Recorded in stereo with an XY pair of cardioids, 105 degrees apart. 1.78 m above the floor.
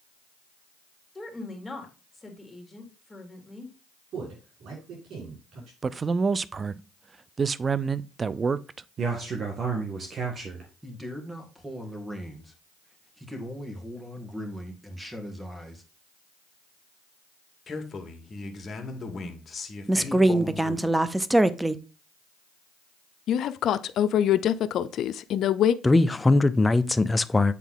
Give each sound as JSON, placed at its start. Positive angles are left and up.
{"t": 1.1, "sound": "a woman speaking", "azimuth_deg": 15, "distance_m": 3.0}
{"t": 4.1, "sound": "a man speaking", "azimuth_deg": -70, "distance_m": 5.5}
{"t": 5.8, "sound": "a man speaking", "azimuth_deg": -30, "distance_m": 0.5}
{"t": 9.0, "sound": "a man speaking", "azimuth_deg": -50, "distance_m": 1.7}
{"t": 10.8, "sound": "a man speaking", "azimuth_deg": -5, "distance_m": 2.5}
{"t": 17.7, "sound": "a man speaking", "azimuth_deg": 35, "distance_m": 2.0}
{"t": 19.9, "sound": "a woman speaking", "azimuth_deg": -10, "distance_m": 0.7}
{"t": 23.3, "sound": "a woman speaking", "azimuth_deg": 65, "distance_m": 0.6}
{"t": 25.8, "sound": "a man speaking", "azimuth_deg": 15, "distance_m": 0.6}